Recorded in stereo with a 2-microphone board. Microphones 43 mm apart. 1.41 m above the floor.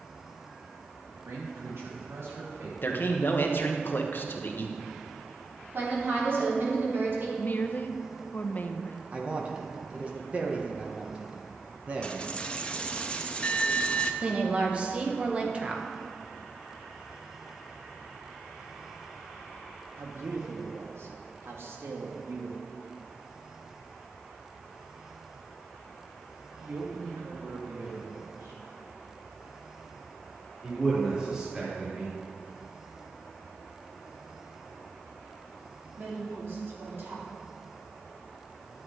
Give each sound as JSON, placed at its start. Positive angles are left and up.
{"t": 1.2, "sound": "a man speaking", "side_deg": -70, "distance_m": 3.0}
{"t": 2.8, "sound": "a man speaking", "side_deg": 55, "distance_m": 1.2}
{"t": 5.7, "sound": "a woman speaking", "side_deg": -55, "distance_m": 3.5}
{"t": 7.4, "sound": "a woman speaking", "side_deg": 45, "distance_m": 0.8}
{"t": 9.1, "sound": "a man speaking", "side_deg": -30, "distance_m": 1.1}
{"t": 12.0, "sound": "a dropped coin", "side_deg": 25, "distance_m": 0.8}
{"t": 14.2, "sound": "a woman speaking", "side_deg": -30, "distance_m": 1.5}
{"t": 20.0, "sound": "a man speaking", "side_deg": -75, "distance_m": 1.8}
{"t": 26.6, "sound": "a man speaking", "side_deg": -75, "distance_m": 1.9}
{"t": 30.6, "sound": "a man speaking", "side_deg": -10, "distance_m": 4.5}
{"t": 36.0, "sound": "a woman speaking", "side_deg": -60, "distance_m": 3.5}